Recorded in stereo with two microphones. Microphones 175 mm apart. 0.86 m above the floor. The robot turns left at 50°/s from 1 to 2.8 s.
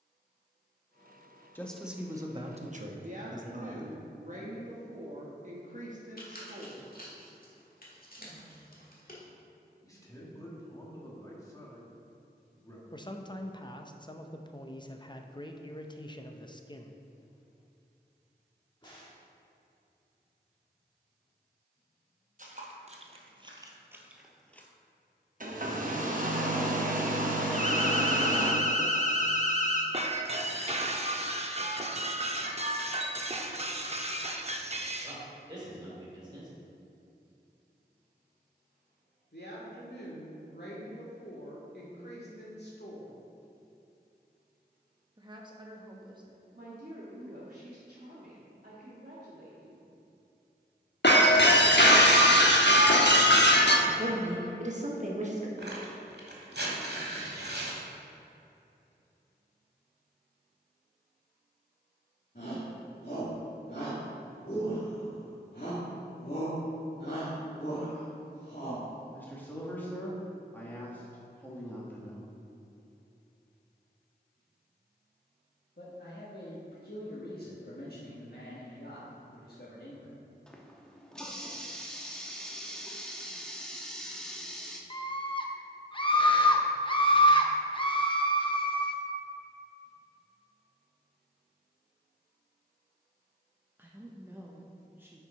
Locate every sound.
1.6 s a man speaking: 10° left, 0.8 m; by 4.0 s 50° right, 0.8 m
3.0 s a woman speaking: 45° right (ahead or behind), 1.5 m
6.2 s a squeak: 55° left (ahead or behind), 1.5 m
9.8 s a man speaking: 20° left (ahead or behind), 1.6 m
12.9 s a man speaking: 25° left (ahead or behind), 0.5 m
18.8 s a crack: 25° left (ahead or behind), 1.6 m
22.4 s footsteps: 50° right (ahead or behind), 1.3 m; by 24.7 s 10° left (ahead or behind), 0.9 m
25.4 s a hair dryer: 50° right (ahead or behind), 1.0 m
27.5 s an alarm: 45° left (ahead or behind), 0.7 m
29.9 s breaking glass: 40° right (ahead or behind), 0.6 m
35.0 s a man speaking: 25° right (ahead or behind), 2 m
39.3 s a woman speaking: 75° left (ahead or behind), 2.0 m
45.2 s a woman speaking: 25° right (ahead or behind), 1.0 m
46.5 s a woman speaking: 50° right (ahead or behind), 1.7 m
51.0 s breaking glass: 80° left, 0.8 m
53.9 s a woman speaking: 45° right (ahead or behind), 1.4 m
55.6 s tearing paper: 70° right (ahead or behind), 1.7 m
62.4 s a shout: 55° left (ahead or behind), 1.8 m
69.1 s a man speaking: 10° left (ahead or behind), 1.2 m
75.8 s a man speaking: 65° left (ahead or behind), 1.3 m
80.5 s a running tap: 5° left (ahead or behind), 0.7 m
84.9 s a scream: 30° left (ahead or behind), 0.8 m
93.8 s a woman speaking: 10° right (ahead or behind), 0.6 m